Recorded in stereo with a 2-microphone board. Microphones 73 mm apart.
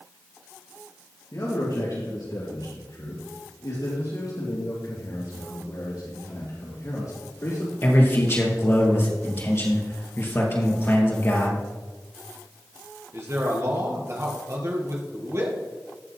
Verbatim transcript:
The other objection to this definition of truth is that it assumes the meaning of coherence or awareness in coherence. Every feature glowed with intention, reflecting the plans of God. Is there a law thou other with the wit?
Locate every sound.
1.3 s a man speaking: 60° left (ahead or behind), 3.5 m; by 7.7 s 50° left (ahead or behind), 6 m
7.8 s a man speaking: 35° left (ahead or behind), 3 m
13.1 s a man speaking: 45° right (ahead or behind), 3 m